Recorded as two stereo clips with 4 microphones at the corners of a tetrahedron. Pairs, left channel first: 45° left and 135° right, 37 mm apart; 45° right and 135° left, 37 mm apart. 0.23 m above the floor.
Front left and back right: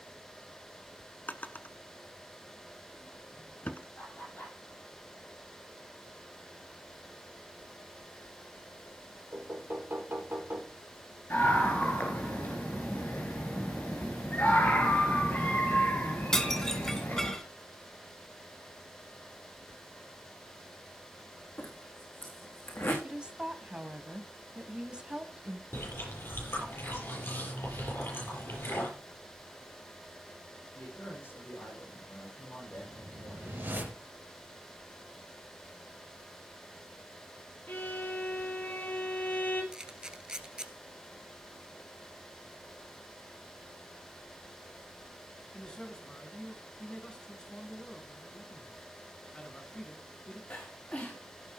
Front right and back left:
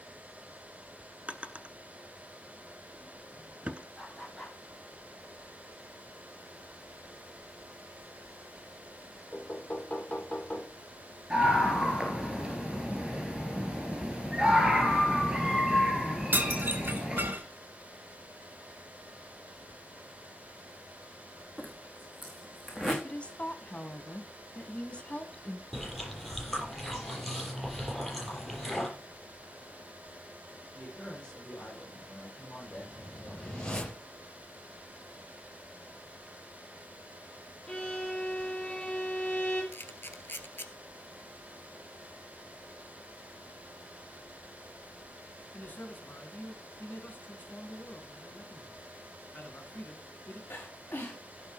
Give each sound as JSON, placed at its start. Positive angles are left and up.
{"t": 1.3, "sound": "a drawer", "azimuth_deg": 80, "distance_m": 1.0}
{"t": 4.0, "sound": "laughter", "azimuth_deg": 50, "distance_m": 7.5}
{"t": 9.3, "sound": "knocking", "azimuth_deg": -105, "distance_m": 5.0}
{"t": 11.3, "sound": "a scream", "azimuth_deg": 65, "distance_m": 3.5}
{"t": 16.3, "sound": "dishes clattering", "azimuth_deg": 120, "distance_m": 1.7}
{"t": 21.6, "sound": "a zipper", "azimuth_deg": 45, "distance_m": 4.0}
{"t": 23.0, "sound": "a woman speaking", "azimuth_deg": -85, "distance_m": 1.4}
{"t": 25.7, "sound": "chewing", "azimuth_deg": 40, "distance_m": 7.0}
{"t": 30.7, "sound": "a man speaking", "azimuth_deg": 20, "distance_m": 9.0}
{"t": 32.7, "sound": "a whoosh", "azimuth_deg": -115, "distance_m": 4.5}
{"t": 37.7, "sound": "a violin", "azimuth_deg": 20, "distance_m": 7.0}
{"t": 39.7, "sound": "a camera shutter", "azimuth_deg": -65, "distance_m": 1.1}
{"t": 45.5, "sound": "a man speaking", "azimuth_deg": -20, "distance_m": 3.0}
{"t": 50.5, "sound": "breathing", "azimuth_deg": -5, "distance_m": 4.0}